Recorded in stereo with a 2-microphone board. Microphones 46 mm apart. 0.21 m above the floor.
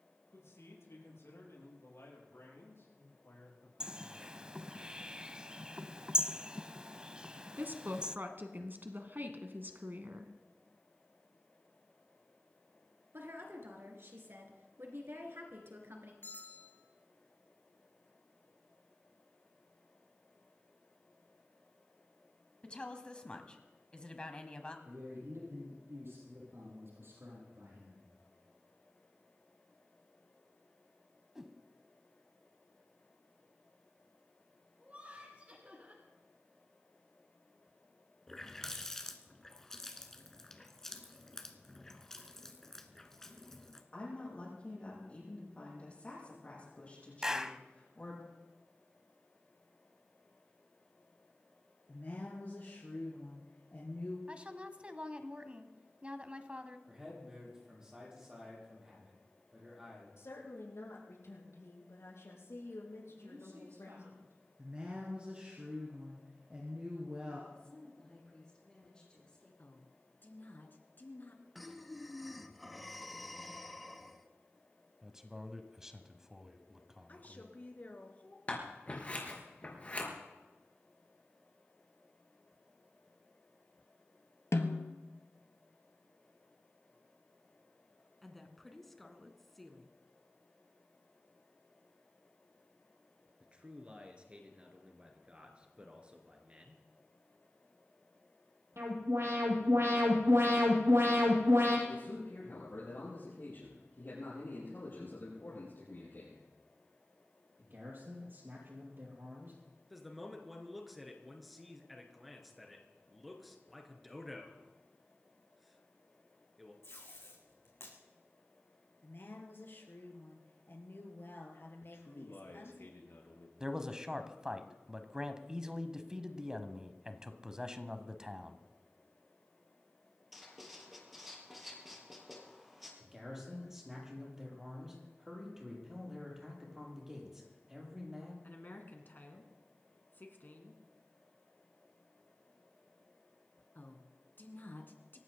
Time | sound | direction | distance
0.3 | a man speaking | 75° left (ahead or behind) | 6 m
3.8 | a bird | 20° right (ahead or behind) | 0.5 m
7.6 | a woman speaking | 45° right (ahead or behind) | 1.7 m
13.1 | a woman speaking | 60° right (ahead or behind) | 3.5 m
16.2 | a bell | 55° left (ahead or behind) | 6 m
22.6 | a woman speaking | 25° left (ahead or behind) | 1.7 m
24.9 | a man speaking | 65° right (ahead or behind) | 7.5 m
31.4 | a whoosh | 10° right (ahead or behind) | 1.1 m
34.8 | laughter | 35° right (ahead or behind) | 3 m
38.3 | a running tap | 10° left (ahead or behind) | 1.5 m
43.9 | a woman speaking | 30° left (ahead or behind) | 7.5 m
47.2 | a clap | 15° right (ahead or behind) | 0.8 m
51.9 | a woman speaking | 40° left (ahead or behind) | 4 m
54.3 | a woman speaking | 25° right (ahead or behind) | 1.2 m
56.9 | a man speaking | 15° right (ahead or behind) | 8 m
60.2 | a woman speaking | 80° left | 7 m
63.1 | a woman speaking | 80° right | 7 m
64.6 | a woman speaking | 25° right (ahead or behind) | 3 m
67.5 | a woman speaking | 15° left (ahead or behind) | 8.5 m
69.6 | a woman speaking | 45° left (ahead or behind) | 3 m
71.5 | breathing | centre (ahead or behind) | 1.2 m
75.0 | a man speaking | 10° right (ahead or behind) | 1.4 m
77.1 | a woman speaking | 40° left (ahead or behind) | 3 m
78.5 | scissors | 30° left (ahead or behind) | 4 m
84.5 | a snare drum | 80° left | 1.6 m
88.2 | a woman speaking | 5° left (ahead or behind) | 2 m
93.4 | a man speaking | 25° right (ahead or behind) | 3 m
98.8 | an alarm | 80° right | 5 m
101.9 | a man speaking | 50° left (ahead or behind) | 6.5 m
107.6 | a man speaking | 50° right (ahead or behind) | 5 m
109.9 | a man speaking | centre (ahead or behind) | 3 m
116.8 | tape being pulled | 85° left | 4.5 m
119.0 | a woman speaking | 55° left (ahead or behind) | 4 m
121.8 | a man speaking | 65° left (ahead or behind) | 4.5 m
123.6 | a man speaking | 15° right (ahead or behind) | 1.2 m
130.3 | writing | 5° right (ahead or behind) | 5.5 m
133.0 | a man speaking | 10° right (ahead or behind) | 7 m
138.4 | a woman speaking | 45° left (ahead or behind) | 2 m
143.8 | a woman speaking | 45° left (ahead or behind) | 2.5 m